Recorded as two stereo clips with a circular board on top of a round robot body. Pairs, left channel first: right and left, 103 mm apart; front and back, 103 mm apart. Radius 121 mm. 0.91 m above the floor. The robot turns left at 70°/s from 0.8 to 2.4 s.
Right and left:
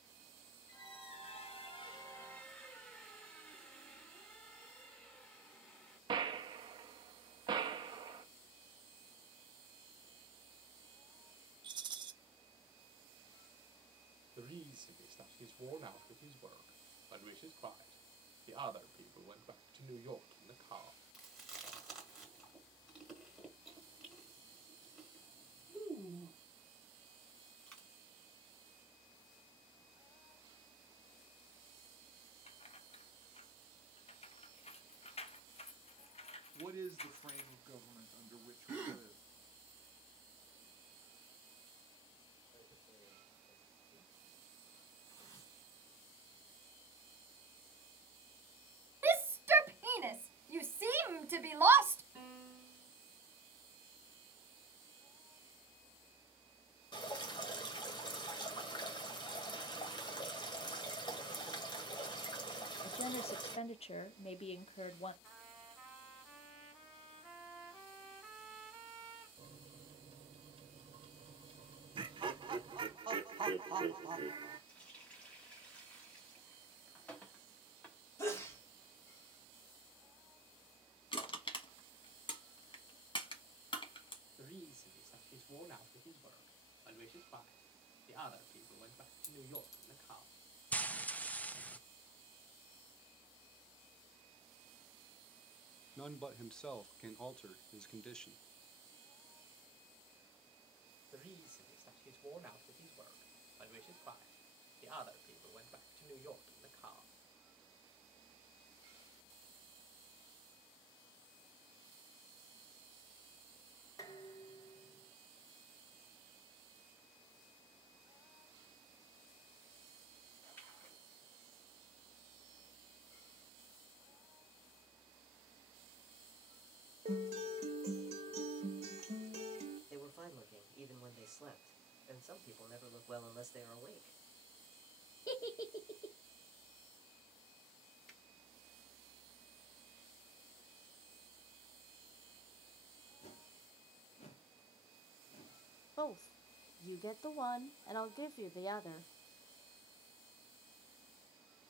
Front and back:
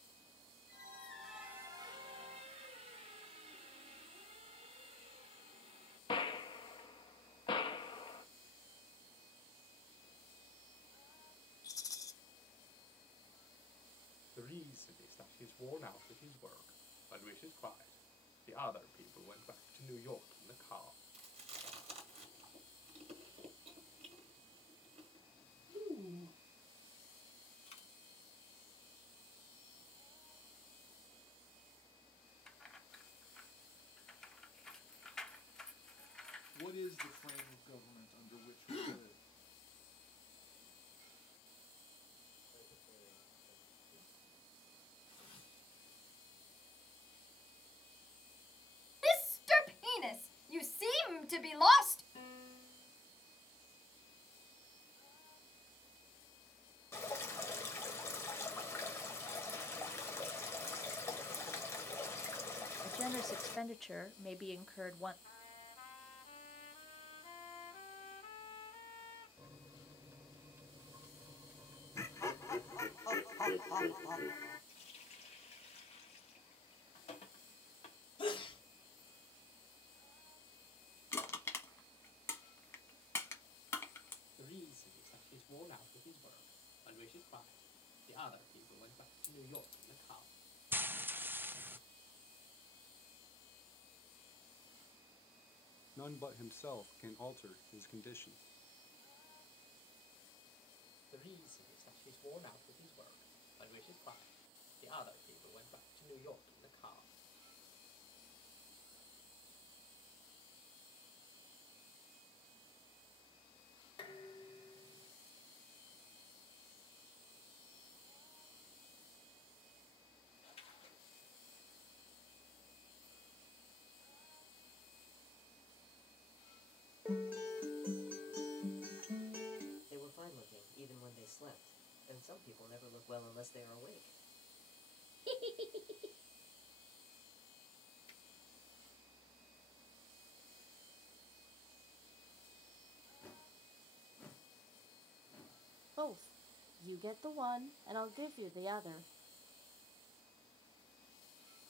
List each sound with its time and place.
0.7 s a squeak: 60° right, 1.0 m; by 6.0 s 170° right, 1.0 m
6.1 s a gunshot: 40° left, 0.6 m
11.6 s a rattle: 50° left, 0.6 m
14.4 s a man speaking: 65° left, 1.1 m
21.1 s chewing: straight behind, 1.2 m
27.7 s a dropped coin: 10° right, 1.2 m
32.5 s keys jangling: 85° right, 0.7 m
36.5 s a man speaking: 25° left, 0.9 m
38.7 s a gasp: 10° left, 1.8 m
42.5 s tearing paper: 30° right, 1.9 m
49.0 s a shout: 90° left, 0.8 m
52.1 s a piano: 15° left, 1.3 m
56.9 s dripping: 60° right, 1.4 m
62.8 s a woman speaking: 90° right, 0.6 m
65.2 s a trumpet: 10° right, 2 m
69.4 s a microwave: 115° left, 1.3 m
72.0 s laughter: 55° left, 0.9 m
74.7 s a running tap: 10° right, 1.2 m
78.2 s a sneeze: 25° right, 1.5 m
81.1 s crushing: 60° right, 1.5 m
84.4 s a man speaking: 10° right, 1.7 m
89.2 s a clink: 35° right, 1.2 m
90.7 s frying: 145° right, 0.6 m
96.0 s a man speaking: 20° right, 0.7 m
101.1 s a man speaking: 15° left, 1.6 m
114.0 s dishes clattering: 35° right, 1.4 m
120.4 s a splash: 20° right, 1.4 m
127.0 s a guitar: 105° left, 0.9 m
129.9 s a man speaking: 5° left, 1.8 m
135.3 s a giggle: 150° right, 0.6 m
138.1 s a finger snap: straight ahead, 1.5 m
143.2 s a whoosh: 75° right, 0.6 m
146.0 s a woman speaking: 140° right, 0.6 m